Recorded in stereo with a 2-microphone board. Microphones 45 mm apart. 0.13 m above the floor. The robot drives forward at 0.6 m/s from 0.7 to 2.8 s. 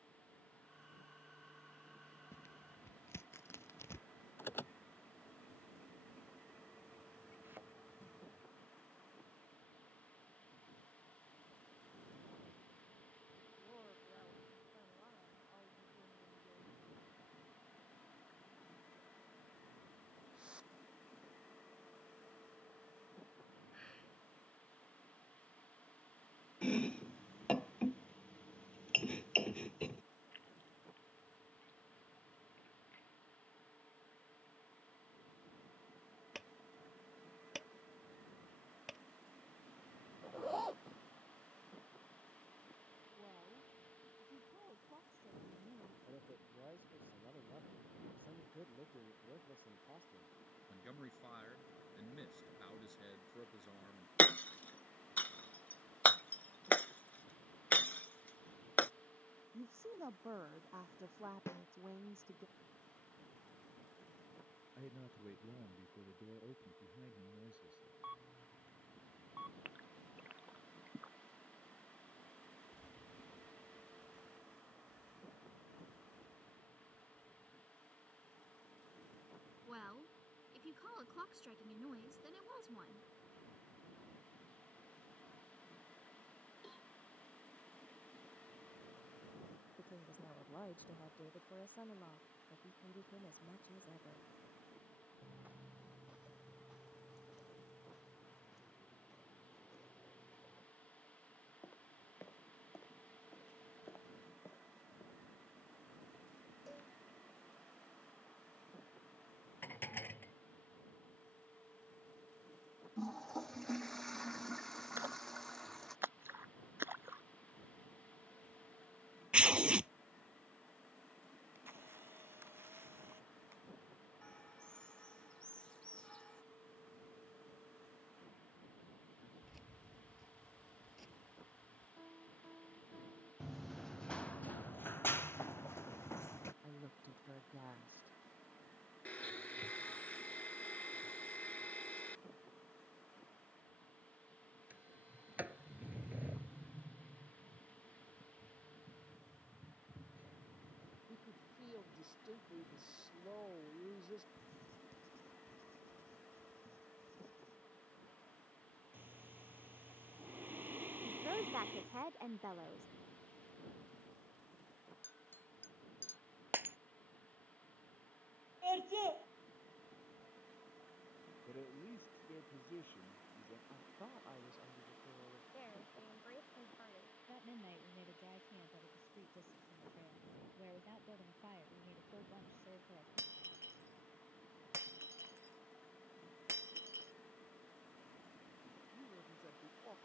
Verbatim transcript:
Montgomery fired and missed, bowed his head, threw up his arm. You've seen a bird after flapping its wings to get... I had not to wait long before the door opened behind him noiselessly. Well, if you call a clock striking a noise, then it was one. The king was now obliged to have David for a son-in-law, but he hated him as much as ever. Distinctly the slow, irresistible. He throws back his head and bellows. That's it! But at least their position is that I thought I was under the door. There, they embraced and parted. That midnight, we made a dry camp out of the street distance from the trail, where, without building a fire, we made a full lunch served right. You represent the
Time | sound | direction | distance
2.3 | tearing paper | 80° left | ?
4.4 | an alarm | 60° left (ahead or behind) | ?
7.4 | a thud | 50° right (ahead or behind) | ?
13.6 | a woman speaking | centre (ahead or behind) | ?
20.3 | a whoosh | 25° right (ahead or behind) | ?
23.7 | whispering | 15° left (ahead or behind) | ?
26.6 | chopping | 25° left (ahead or behind) | ?
30.3 | keys jangling | 45° left (ahead or behind) | ?
36.4 | a clunk | 5° right (ahead or behind) | ?
40.2 | a zipper | centre (ahead or behind) | ?
43.2 | a woman speaking | 65° right (ahead or behind) | ?
46.0 | a man speaking | 45° right (ahead or behind) | ?
50.7 | a man speaking | 10° left (ahead or behind) | ?
54.2 | hammering | 40° left (ahead or behind) | ?
59.5 | a woman speaking | 75° right (ahead or behind) | ?
61.5 | a snare drum | 85° left | ?
64.8 | a man speaking | 30° right (ahead or behind) | ?
68.0 | a camera shutter | 35° right (ahead or behind) | ?
69.7 | a gasp | 35° right (ahead or behind) | ?
72.7 | keys jangling | 25° right (ahead or behind) | ?
79.7 | a woman speaking | 10° right (ahead or behind) | ?
86.6 | a cowbell | centre (ahead or behind) | ?
89.8 | a woman speaking | 40° left (ahead or behind) | ?
95.2 | footsteps | 45° right (ahead or behind) | ?
101.6 | footsteps | 65° left (ahead or behind) | ?
106.7 | a cowbell | centre (ahead or behind) | ?
109.6 | dishes clattering | 50° left (ahead or behind) | ?
113.0 | a toilet flushing | 10° left (ahead or behind) | ?
115.0 | a splash | 60° right (ahead or behind) | ?
119.3 | tearing paper | 25° right (ahead or behind) | ?
121.3 | a camera shutter | 60° right (ahead or behind) | ?
124.2 | a bird | 25° left (ahead or behind) | ?
129.4 | keys jangling | centre (ahead or behind) | ?
132.0 | a piano | 30° right (ahead or behind) | ?
133.4 | running footsteps | 10° right (ahead or behind) | ?
136.6 | a woman speaking | 45° right (ahead or behind) | ?
139.1 | a blender | 35° left (ahead or behind) | ?
144.7 | a sliding door | 40° right (ahead or behind) | ?
151.1 | a woman speaking | 20° right (ahead or behind) | ?
154.4 | writing | 70° right (ahead or behind) | ?
158.9 | breathing | 50° right (ahead or behind) | ?
161.0 | a woman speaking | 85° right | ?
165.0 | a clink | 55° left (ahead or behind) | ?
166.5 | breaking glass | 50° right (ahead or behind) | ?
168.6 | a scream | 65° right (ahead or behind) | ?
171.5 | a man speaking | 50° left (ahead or behind) | ?
173.7 | a woman speaking | 25° right (ahead or behind) | ?
175.5 | a woman speaking | 35° left (ahead or behind) | ?
177.3 | a woman speaking | 65° right (ahead or behind) | ?
183.2 | breaking glass | 85° right | ?
188.9 | a man speaking | 15° right (ahead or behind) | ?